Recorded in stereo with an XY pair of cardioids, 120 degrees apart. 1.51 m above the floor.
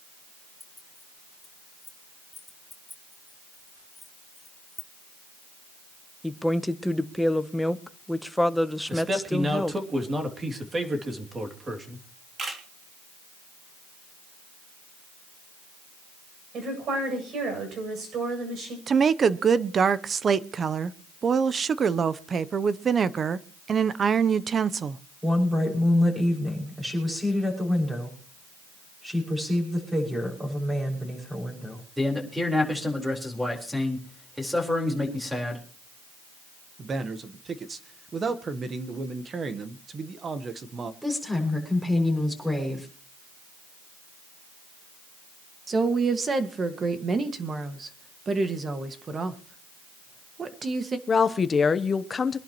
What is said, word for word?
He pointed to the pail of milk, which Father de Smet still held. The step he now took was not a piece of favoritism toward Pershing. It required a hero to restore the machine. To make a good dark slate color, boil sugar loaf paper with vinegar in an iron utensil. One bright moonlit evening, as she was seated at the window, she perceived the figure of a man beneath her window. Then Peter Napishtim addressed his wife, saying, "His sufferings make me sad." The banners of the pickets, without permitting the women carrying them to be the objects of mock. This time her companion was grave. So we have said for a great many tomorrows, but it is always put off. What do you think? Ralphie dear, you'll come to...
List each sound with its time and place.
0.6 s keys jangling: 10° left, 3.5 m
6.2 s a woman speaking: 5° left, 0.9 m
8.9 s a man speaking: 25° right, 3 m
12.4 s a camera shutter: 40° right, 3 m
16.5 s a woman speaking: 55° right, 8 m
18.9 s a woman speaking: 35° right, 0.8 m
25.2 s a woman speaking: 10° right, 6.5 m
32.0 s a man speaking: 5° right, 4.5 m
36.8 s a man speaking: 35° right, 1.3 m
41.0 s a woman speaking: 5° right, 6 m
45.7 s a woman speaking: 30° right, 1.8 m
51.1 s a woman speaking: 30° left, 0.9 m